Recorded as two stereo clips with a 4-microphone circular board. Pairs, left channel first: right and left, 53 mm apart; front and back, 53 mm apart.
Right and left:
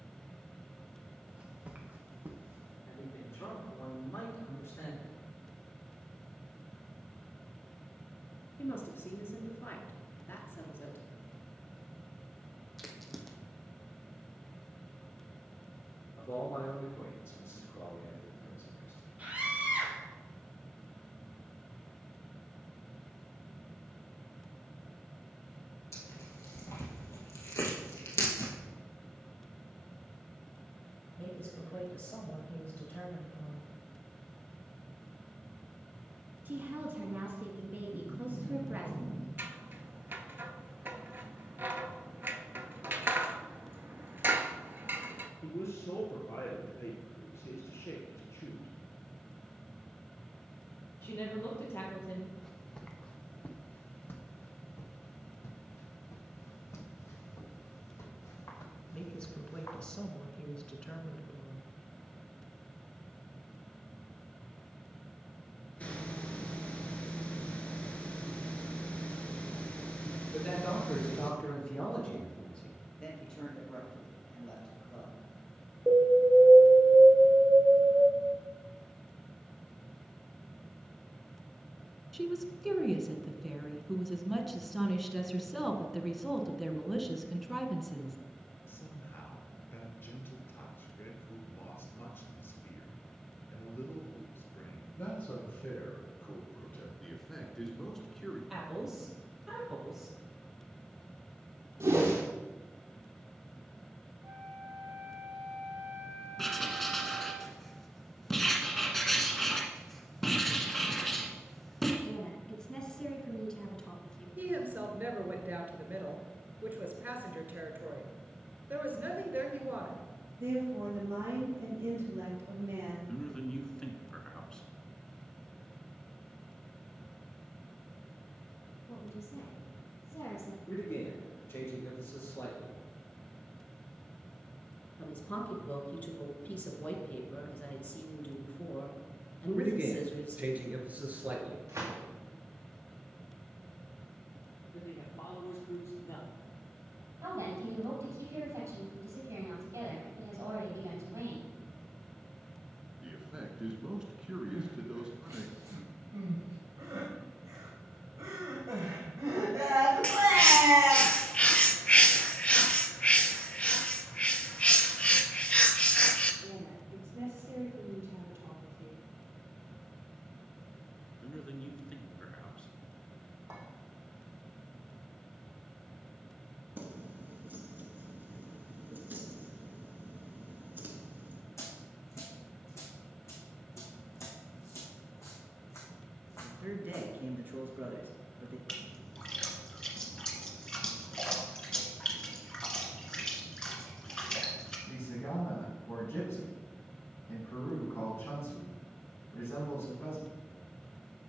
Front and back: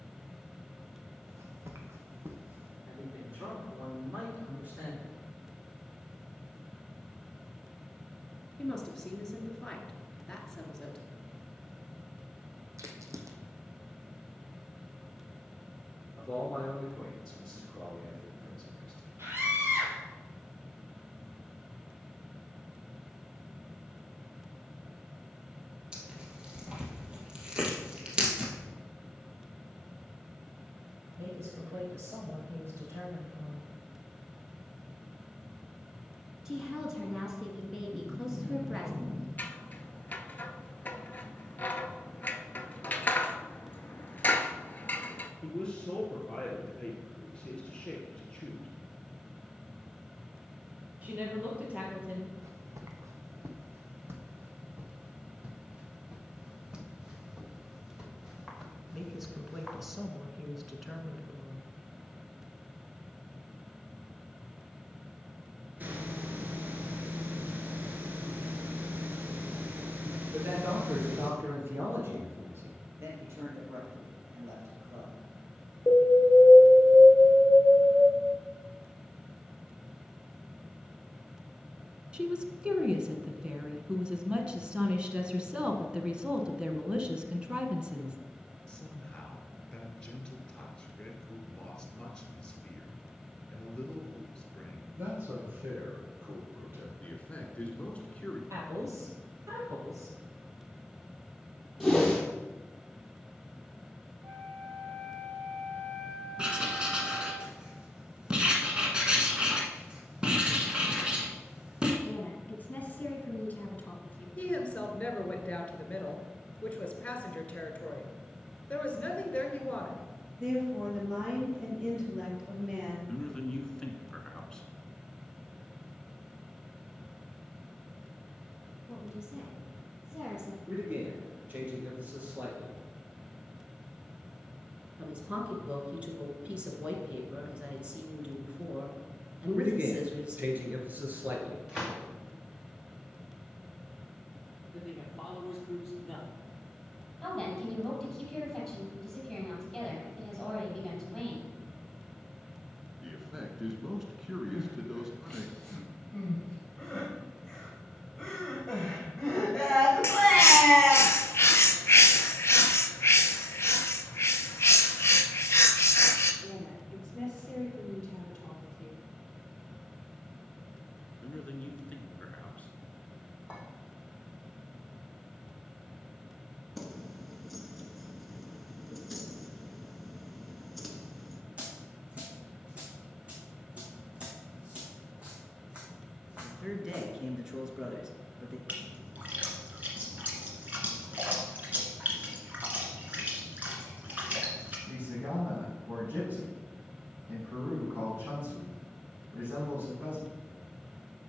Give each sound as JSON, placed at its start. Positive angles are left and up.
{"t": 1.3, "sound": "footsteps", "azimuth_deg": 160, "distance_m": 2.5}
{"t": 2.9, "sound": "a man speaking", "azimuth_deg": -125, "distance_m": 5.0}
{"t": 8.6, "sound": "a woman speaking", "azimuth_deg": -75, "distance_m": 1.9}
{"t": 12.8, "sound": "a crack", "azimuth_deg": 180, "distance_m": 1.3}
{"t": 16.2, "sound": "a man speaking", "azimuth_deg": -85, "distance_m": 3.0}
{"t": 19.2, "sound": "a scream", "azimuth_deg": 150, "distance_m": 4.5}
{"t": 25.9, "sound": "tearing paper", "azimuth_deg": -110, "distance_m": 2.0}
{"t": 31.2, "sound": "a woman speaking", "azimuth_deg": -145, "distance_m": 4.5}
{"t": 36.5, "sound": "a woman speaking", "azimuth_deg": 105, "distance_m": 1.9}
{"t": 37.9, "sound": "a sliding door", "azimuth_deg": -105, "distance_m": 4.0}
{"t": 39.4, "sound": "scissors", "azimuth_deg": 50, "distance_m": 0.7}
{"t": 45.4, "sound": "a man speaking", "azimuth_deg": -65, "distance_m": 3.5}
{"t": 51.0, "sound": "a woman speaking", "azimuth_deg": -120, "distance_m": 3.0}
{"t": 52.4, "sound": "footsteps", "azimuth_deg": -170, "distance_m": 1.5}
{"t": 58.9, "sound": "a woman speaking", "azimuth_deg": -95, "distance_m": 1.1}
{"t": 65.8, "sound": "a hiss", "azimuth_deg": -140, "distance_m": 1.3}
{"t": 70.3, "sound": "a man speaking", "azimuth_deg": -155, "distance_m": 3.0}
{"t": 73.0, "sound": "a man speaking", "azimuth_deg": -160, "distance_m": 3.5}
{"t": 75.9, "sound": "an alarm", "azimuth_deg": 40, "distance_m": 1.7}
{"t": 82.1, "sound": "a woman speaking", "azimuth_deg": -170, "distance_m": 1.0}
{"t": 88.7, "sound": "a man speaking", "azimuth_deg": -70, "distance_m": 2.0}
{"t": 94.9, "sound": "a man speaking", "azimuth_deg": -140, "distance_m": 4.0}
{"t": 97.0, "sound": "a man speaking", "azimuth_deg": -15, "distance_m": 1.4}
{"t": 98.5, "sound": "a woman speaking", "azimuth_deg": 175, "distance_m": 3.5}
{"t": 101.8, "sound": "a whoosh", "azimuth_deg": 85, "distance_m": 2.0}
{"t": 104.2, "sound": "a flute", "azimuth_deg": 115, "distance_m": 3.0}
{"t": 106.4, "sound": "writing", "azimuth_deg": -160, "distance_m": 1.6}
{"t": 112.0, "sound": "a woman speaking", "azimuth_deg": -25, "distance_m": 1.9}
{"t": 114.4, "sound": "a woman speaking", "azimuth_deg": 55, "distance_m": 1.5}
{"t": 120.4, "sound": "a woman speaking", "azimuth_deg": 105, "distance_m": 3.0}
{"t": 123.1, "sound": "a man speaking", "azimuth_deg": -45, "distance_m": 1.3}
{"t": 128.9, "sound": "a woman speaking", "azimuth_deg": -105, "distance_m": 2.5}
{"t": 130.7, "sound": "a man speaking", "azimuth_deg": -125, "distance_m": 3.5}
{"t": 135.0, "sound": "a woman speaking", "azimuth_deg": -125, "distance_m": 2.0}
{"t": 139.5, "sound": "a man speaking", "azimuth_deg": 135, "distance_m": 2.0}
{"t": 141.7, "sound": "a gunshot", "azimuth_deg": 105, "distance_m": 2.5}
{"t": 144.7, "sound": "a man speaking", "azimuth_deg": -90, "distance_m": 4.0}
{"t": 147.2, "sound": "a woman speaking", "azimuth_deg": 85, "distance_m": 4.0}
{"t": 153.0, "sound": "a man speaking", "azimuth_deg": 120, "distance_m": 1.1}
{"t": 154.5, "sound": "crying", "azimuth_deg": 85, "distance_m": 3.0}
{"t": 160.0, "sound": "a bird", "azimuth_deg": -25, "distance_m": 0.6}
{"t": 166.4, "sound": "a woman speaking", "azimuth_deg": 85, "distance_m": 2.0}
{"t": 171.2, "sound": "a man speaking", "azimuth_deg": -35, "distance_m": 1.3}
{"t": 173.5, "sound": "a clink", "azimuth_deg": 120, "distance_m": 3.0}
{"t": 176.8, "sound": "keys jangling", "azimuth_deg": 90, "distance_m": 1.2}
{"t": 181.6, "sound": "a dropped coin", "azimuth_deg": -115, "distance_m": 3.0}
{"t": 186.4, "sound": "a man speaking", "azimuth_deg": 110, "distance_m": 1.7}
{"t": 188.7, "sound": "a splash", "azimuth_deg": -150, "distance_m": 1.9}
{"t": 194.9, "sound": "a man speaking", "azimuth_deg": -135, "distance_m": 5.0}